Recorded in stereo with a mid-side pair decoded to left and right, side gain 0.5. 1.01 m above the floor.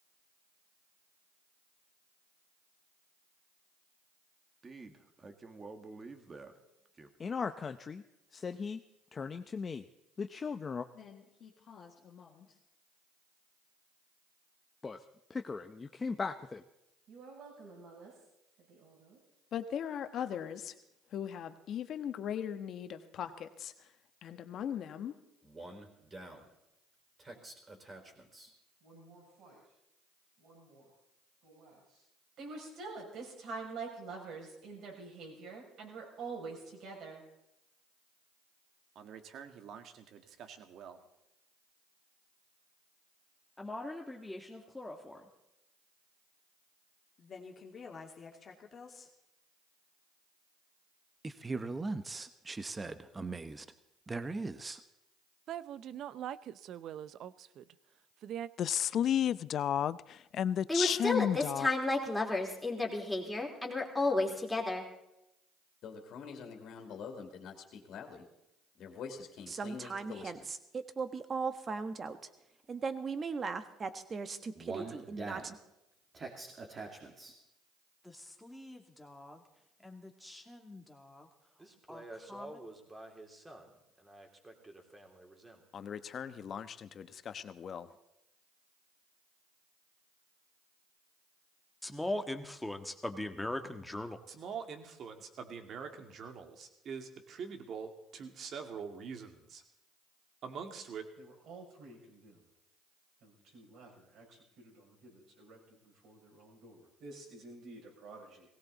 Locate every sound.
4.6 s a man speaking: 25° right, 2 m
7.2 s a man speaking: 35° left, 0.7 m
10.9 s a woman speaking: 55° left, 1.9 m
14.8 s a man speaking: 25° left, 0.8 m
17.1 s a woman speaking: 65° right, 7 m
19.5 s a woman speaking: 60° left, 1.3 m
25.4 s a man speaking: 30° right, 4.5 m
28.8 s a woman speaking: 60° right, 8 m
32.4 s a woman speaking: 65° right, 6.5 m
39.0 s a man speaking: 60° right, 1.8 m
43.6 s a woman speaking: 10° left, 1.8 m
47.2 s a woman speaking: 40° left, 2.5 m
51.2 s a man speaking: 20° right, 0.9 m
55.5 s a woman speaking: 60° right, 0.6 m
58.6 s a woman speaking: 55° left, 0.5 m
60.7 s a woman speaking: 5° left, 3.5 m
65.8 s a man speaking: 65° left, 2.5 m
69.5 s a woman speaking: 35° right, 1.4 m
74.5 s a man speaking: 40° right, 2.5 m
78.0 s a woman speaking: 5° left, 2.5 m
81.6 s a man speaking: 15° right, 3.5 m
85.7 s a man speaking: 50° left, 1.0 m
91.8 s a man speaking: 10° left, 1.6 m
94.3 s a man speaking: 55° right, 2.5 m
101.2 s a man speaking: 65° right, 6.5 m
107.0 s a man speaking: 60° right, 6.5 m